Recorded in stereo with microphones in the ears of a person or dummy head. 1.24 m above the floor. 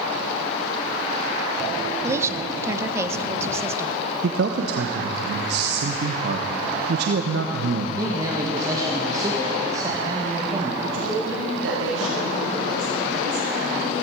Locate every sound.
2.0 s a woman speaking: 15° right (ahead or behind), 1.1 m
4.2 s a man speaking: 60° right (ahead or behind), 1.0 m
8.0 s a man speaking: 20° right (ahead or behind), 1.7 m
10.8 s a woman speaking: 85° right, 6.5 m